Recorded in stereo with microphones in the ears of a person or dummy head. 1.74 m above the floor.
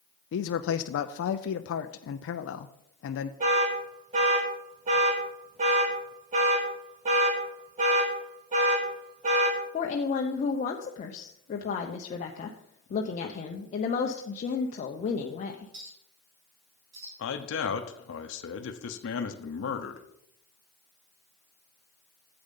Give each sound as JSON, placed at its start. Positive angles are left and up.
{"t": 0.3, "sound": "a man speaking", "side_deg": 65, "distance_m": 0.5}
{"t": 3.4, "sound": "an alarm", "side_deg": -40, "distance_m": 1.8}
{"t": 9.7, "sound": "a woman speaking", "side_deg": 45, "distance_m": 0.9}
{"t": 15.7, "sound": "a clink", "side_deg": -75, "distance_m": 4.5}
{"t": 17.2, "sound": "a man speaking", "side_deg": 65, "distance_m": 0.9}